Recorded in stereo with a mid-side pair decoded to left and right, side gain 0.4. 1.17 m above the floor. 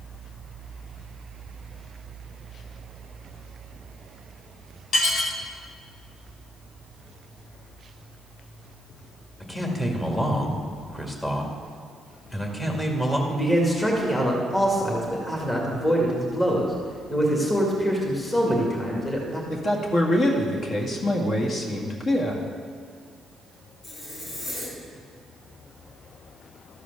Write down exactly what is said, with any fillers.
I can't take him along, Chris thought, and I can't leave him alone. He began striking out on all sides, but Avenant avoided his blows, and with his swords pierced him so many times that it... If that were really the case, my way seemed clear.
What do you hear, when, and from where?
4.9 s dishes clattering: 65° left, 1.3 m
9.4 s a man speaking: 25° left, 2 m
13.3 s a man speaking: 25° left, 2 m
19.5 s a man speaking: 50° left, 2 m
23.8 s a zipper: 65° left, 4.5 m